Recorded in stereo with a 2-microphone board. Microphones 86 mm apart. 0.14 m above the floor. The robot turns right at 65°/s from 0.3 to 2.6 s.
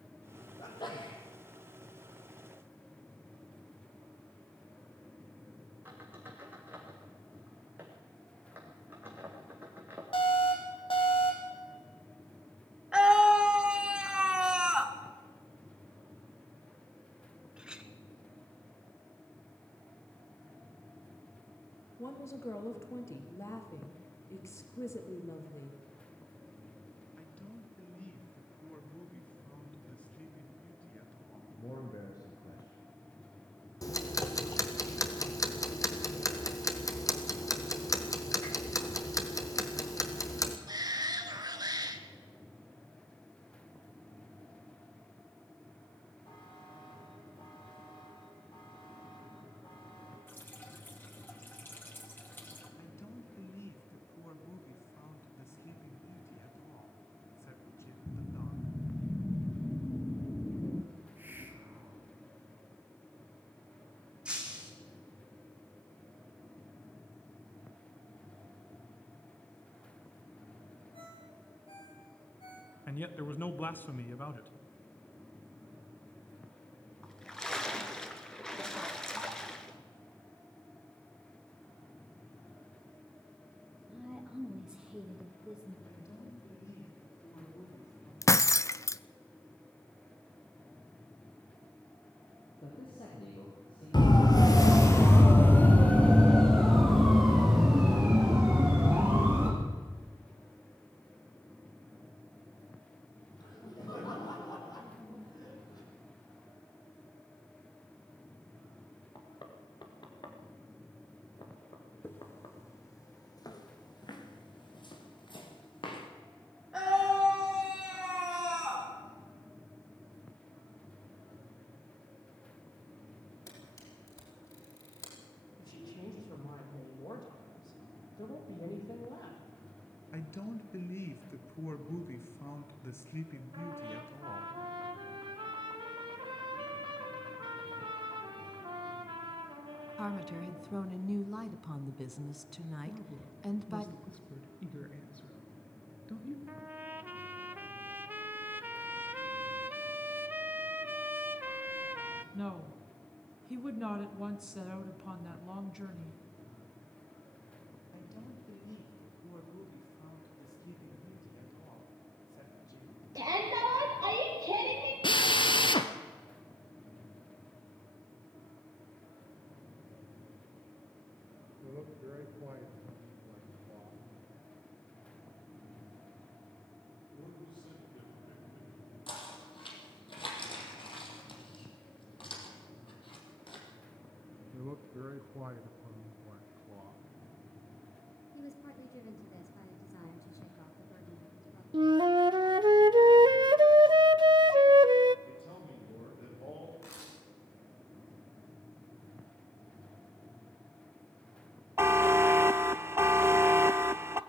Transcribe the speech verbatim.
One was a girl of twenty, laughing, exquisitely lovely. I don't believe poor Ruby found the Sleeping Beauty at home. More embarrassing and yet there was no blasphemy about it. I always hated a prison but this second eagle there won't be anything left. I don't believe the poor booby found the Sleeping Beauty at all. Parmiter had thrown a new light upon the business tonight, oh, and by whispered eager answer, don't you? No, he would not at once set out upon that long journey. Very quiet. They looked very quiet upon the black cloth. He was partly driven to this by a desire to shake off the burden of his brother. They tell me, Lord, that all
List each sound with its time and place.
0.6 s a sneeze: 40° left, 5.5 m; by 1.2 s 80° left, 5.5 m
5.8 s a squeak: 20° right (ahead or behind), 4 m
10.1 s an alarm: 80° left, 5.5 m
12.9 s a scream: 10° right (ahead or behind), 1.5 m
17.6 s a clink: 10° right (ahead or behind), 1.4 m
22.0 s a woman speaking: 30° left (ahead or behind), 3 m
27.2 s a man speaking: 15° left (ahead or behind), 2.5 m
31.6 s a man speaking: 45° left (ahead or behind), 2.5 m
33.8 s ticking: 40° left (ahead or behind), 1.8 m
40.7 s a shout: 50° right (ahead or behind), 2.5 m
46.2 s a buzzer: 60° left (ahead or behind), 7 m
50.3 s dripping: 20° left (ahead or behind), 2.5 m
52.8 s a man speaking: 30° left (ahead or behind), 1.9 m
58.1 s a whoosh: 15° left (ahead or behind), 1.3 m
60.9 s a hiss: 20° right (ahead or behind), 2 m
64.2 s breaking glass: 10° right (ahead or behind), 3 m
70.9 s a ringtone: 80° left, 8.5 m
72.9 s a man speaking: 20° left (ahead or behind), 1.1 m
77.0 s a splash: 5° left (ahead or behind), 1.9 m
83.9 s a woman speaking: centre (ahead or behind), 2.5 m
85.8 s a man speaking: 45° left (ahead or behind), 6 m
88.2 s breaking glass: 35° left (ahead or behind), 0.5 m
92.6 s a man speaking: 75° left (ahead or behind), 5 m
93.9 s a siren: 55° left (ahead or behind), 3 m; by 99.5 s 15° right (ahead or behind), 7 m
103.4 s laughter: 50° left (ahead or behind), 7 m
109.2 s knocking: 55° left (ahead or behind), 2.5 m
112.0 s footsteps: 25° left (ahead or behind), 2.5 m; by 116.1 s 70° left (ahead or behind), 4.5 m
116.7 s a scream: 5° right (ahead or behind), 7 m
123.5 s a camera shutter: 40° left (ahead or behind), 5.5 m
125.6 s a woman speaking: 50° left (ahead or behind), 6 m
130.1 s a man speaking: 30° left (ahead or behind), 1.9 m
133.5 s a trumpet: 65° right (ahead or behind), 4.5 m
140.0 s a woman speaking: centre (ahead or behind), 1.2 m
142.8 s a woman speaking: 15° left (ahead or behind), 2 m
146.5 s a trumpet: 20° right (ahead or behind), 0.8 m
152.3 s a woman speaking: 5° right (ahead or behind), 1.2 m
157.9 s a man speaking: 40° left (ahead or behind), 4 m
163.2 s a shout: 35° right (ahead or behind), 3.5 m
165.0 s a drill: 65° left (ahead or behind), 1.3 m
171.6 s a man speaking: 25° right (ahead or behind), 2.5 m
177.2 s a man speaking: 60° left (ahead or behind), 9.5 m
179.1 s knocking: 75° left (ahead or behind), 4.5 m
184.5 s a man speaking: 20° right (ahead or behind), 1.1 m
188.3 s a woman speaking: 35° left (ahead or behind), 2.5 m
191.7 s a flute: 60° right (ahead or behind), 0.5 m
195.2 s a man speaking: 80° left, 8 m
196.8 s a camera shutter: 35° left (ahead or behind), 10 m
201.8 s a buzzer: 30° right (ahead or behind), 0.7 m